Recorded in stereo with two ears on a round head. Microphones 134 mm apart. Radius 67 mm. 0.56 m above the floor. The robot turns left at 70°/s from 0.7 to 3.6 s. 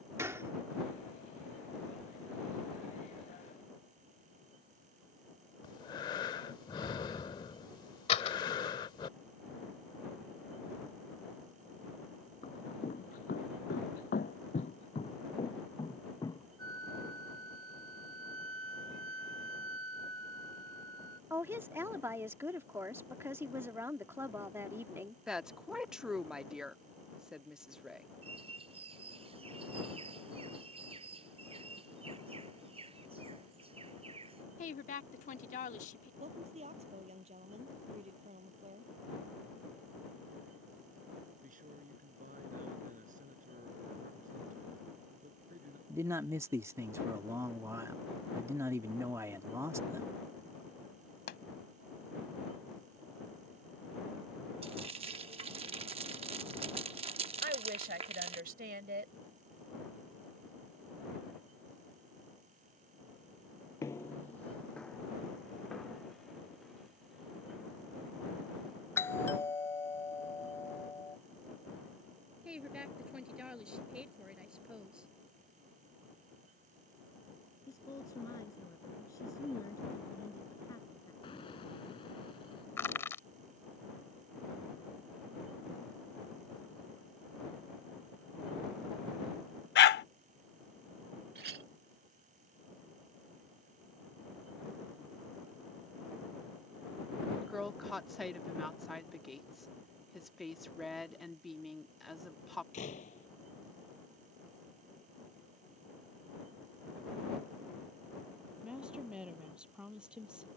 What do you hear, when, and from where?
0.2 s a gunshot: 20° right (ahead or behind)
5.6 s breathing: 30° left (ahead or behind)
8.1 s a door slam: 40° left (ahead or behind)
12.4 s footsteps: 40° left (ahead or behind); by 16.4 s 25° left (ahead or behind)
16.6 s a flute: 75° right (ahead or behind)
21.3 s a woman speaking: 15° right (ahead or behind)
25.3 s a woman speaking: 5° right (ahead or behind)
28.2 s a bird: 40° right (ahead or behind)
34.6 s a woman speaking: 50° left (ahead or behind)
36.2 s a woman speaking: 45° right (ahead or behind)
41.4 s a man speaking: 55° right (ahead or behind)
45.9 s a man speaking: 20° right (ahead or behind)
51.3 s a pop: 70° left (ahead or behind)
54.6 s frying: 40° right (ahead or behind)
57.4 s a woman speaking: 65° right (ahead or behind)
63.8 s footsteps: 20° left (ahead or behind); by 68.8 s centre (ahead or behind)
69.0 s a doorbell: 15° left (ahead or behind)
72.4 s a woman speaking: 5° right (ahead or behind)
77.7 s a woman speaking: 25° left (ahead or behind)
81.2 s an explosion: 35° left (ahead or behind)
82.8 s crushing: 15° left (ahead or behind)
89.8 s a dog barking: 75° left (ahead or behind)
91.3 s a clink: 75° right (ahead or behind)
97.4 s a woman speaking: centre (ahead or behind)
102.7 s a door slam: 50° left (ahead or behind)
108.6 s a woman speaking: 5° right (ahead or behind)